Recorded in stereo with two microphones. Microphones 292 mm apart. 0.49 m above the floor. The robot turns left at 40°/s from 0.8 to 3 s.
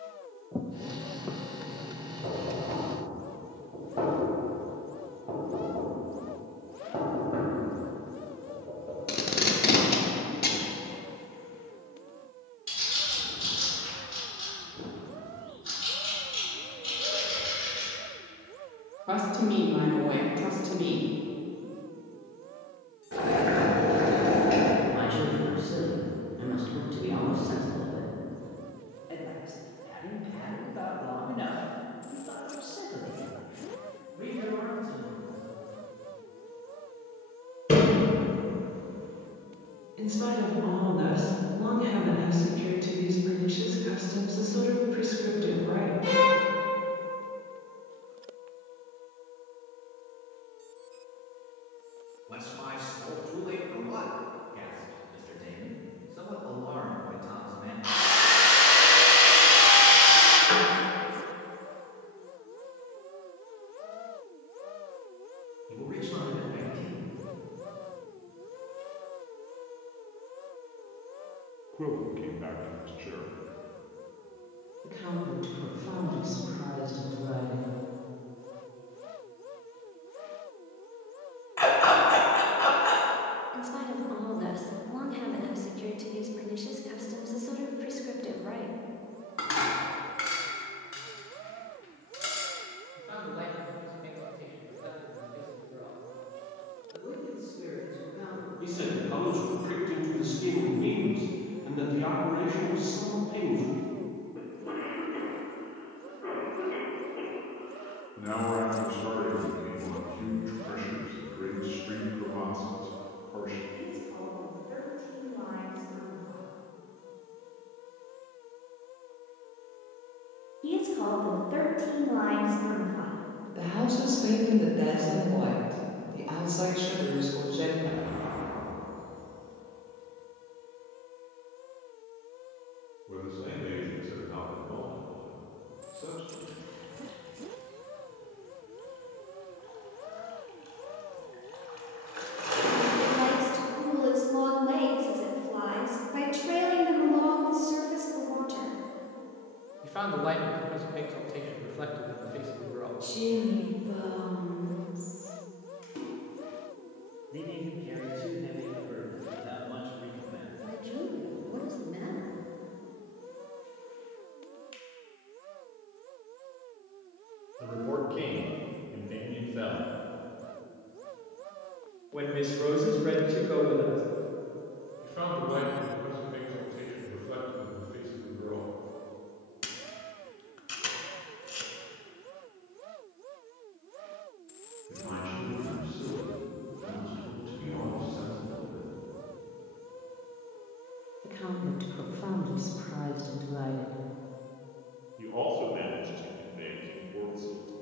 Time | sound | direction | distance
0.5 | footsteps | 5° right (ahead or behind) | 0.6 m
2.2 | knocking | 50° right (ahead or behind) | 1.7 m
9.1 | tape being pulled | 35° left (ahead or behind) | 0.6 m
12.7 | a bird | 45° right (ahead or behind) | 1.9 m
19.1 | a woman speaking | 20° right (ahead or behind) | 1.2 m
23.1 | boiling | 55° right (ahead or behind) | 1.8 m
24.8 | a man speaking | 20° right (ahead or behind) | 1.1 m
29.1 | a man speaking | 15° left (ahead or behind) | 0.8 m
34.1 | a man speaking | 60° right (ahead or behind) | 1.7 m
37.7 | a thud | 30° left (ahead or behind) | 1.9 m
40.0 | a woman speaking | 60° right (ahead or behind) | 1.5 m
46.0 | a violin | 20° right (ahead or behind) | 1.5 m
52.3 | a man speaking | 5° right (ahead or behind) | 1.5 m
57.8 | a drill | 80° left | 1.5 m
60.5 | a piano | 65° left (ahead or behind) | 0.9 m
65.7 | a man speaking | 60° left (ahead or behind) | 1.7 m
71.7 | a man speaking | 5° right (ahead or behind) | 0.7 m
74.8 | a woman speaking | 10° right (ahead or behind) | 1.2 m
81.6 | a dog barking | 10° left (ahead or behind) | 0.8 m
83.5 | a woman speaking | centre (ahead or behind) | 0.8 m
89.4 | dishes clattering | 50° left (ahead or behind) | 0.7 m
93.0 | a man speaking | 35° right (ahead or behind) | 1.8 m
96.9 | a man speaking | 20° left (ahead or behind) | 1.9 m
98.6 | a man speaking | 20° left (ahead or behind) | 1.4 m
104.3 | a cough | 10° left (ahead or behind) | 1.5 m
108.2 | a man speaking | 10° left (ahead or behind) | 1.2 m
113.7 | a woman speaking | 40° left (ahead or behind) | 1.7 m
120.6 | a woman speaking | 25° left (ahead or behind) | 1.0 m
123.5 | a woman speaking | 20° right (ahead or behind) | 1.1 m
127.8 | an explosion | 25° right (ahead or behind) | 1.0 m
133.1 | a man speaking | 25° left (ahead or behind) | 1.2 m
136.4 | a splash | 60° right (ahead or behind) | 0.7 m
143.0 | a woman speaking | 25° right (ahead or behind) | 0.8 m
149.8 | a man speaking | centre (ahead or behind) | 0.9 m
153.0 | a woman speaking | 25° left (ahead or behind) | 1.5 m
155.8 | a splash | 55° left (ahead or behind) | 1.2 m
157.3 | a man speaking | 5° right (ahead or behind) | 0.8 m
160.6 | a woman speaking | 30° right (ahead or behind) | 0.8 m
164.7 | a finger snap | 20° right (ahead or behind) | 0.6 m
167.6 | a man speaking | centre (ahead or behind) | 1.7 m
172.1 | a woman speaking | 5° right (ahead or behind) | 1.4 m
175.0 | a man speaking | 50° right (ahead or behind) | 1.6 m
179.6 | a camera shutter | 55° left (ahead or behind) | 0.6 m
184.9 | a man speaking | 45° left (ahead or behind) | 1.9 m
191.2 | a woman speaking | 10° left (ahead or behind) | 0.7 m
195.2 | a man speaking | 35° right (ahead or behind) | 0.8 m